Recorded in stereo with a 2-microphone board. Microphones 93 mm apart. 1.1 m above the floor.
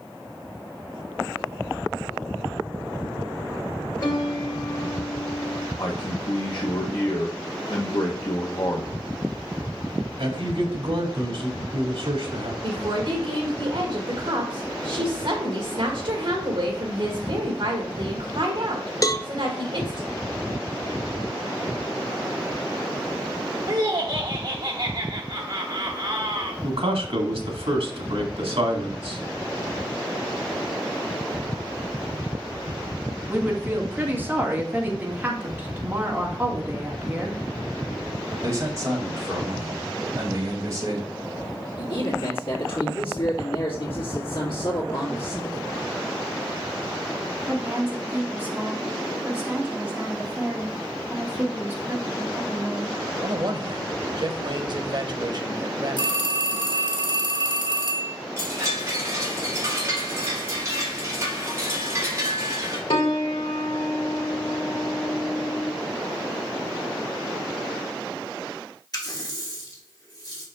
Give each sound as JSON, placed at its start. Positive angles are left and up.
{"t": 4.0, "sound": "a piano", "side_deg": 45, "distance_m": 0.9}
{"t": 5.8, "sound": "a man speaking", "side_deg": 50, "distance_m": 0.8}
{"t": 10.2, "sound": "a man speaking", "side_deg": -70, "distance_m": 2.5}
{"t": 12.6, "sound": "a woman speaking", "side_deg": -60, "distance_m": 1.7}
{"t": 19.0, "sound": "a cowbell", "side_deg": 35, "distance_m": 0.5}
{"t": 23.7, "sound": "laughter", "side_deg": -50, "distance_m": 1.0}
{"t": 26.6, "sound": "a man speaking", "side_deg": -85, "distance_m": 1.9}
{"t": 33.3, "sound": "a woman speaking", "side_deg": -20, "distance_m": 1.8}
{"t": 38.4, "sound": "a man speaking", "side_deg": -35, "distance_m": 4.0}
{"t": 41.8, "sound": "a man speaking", "side_deg": 60, "distance_m": 2.5}
{"t": 47.5, "sound": "a woman speaking", "side_deg": -20, "distance_m": 2.5}
{"t": 53.2, "sound": "a man speaking", "side_deg": -50, "distance_m": 1.0}
{"t": 56.0, "sound": "a phone ringing", "side_deg": -55, "distance_m": 1.3}
{"t": 58.4, "sound": "a chime", "side_deg": -30, "distance_m": 3.5}
{"t": 62.9, "sound": "a piano", "side_deg": 85, "distance_m": 2.0}
{"t": 68.9, "sound": "a running tap", "side_deg": 45, "distance_m": 3.0}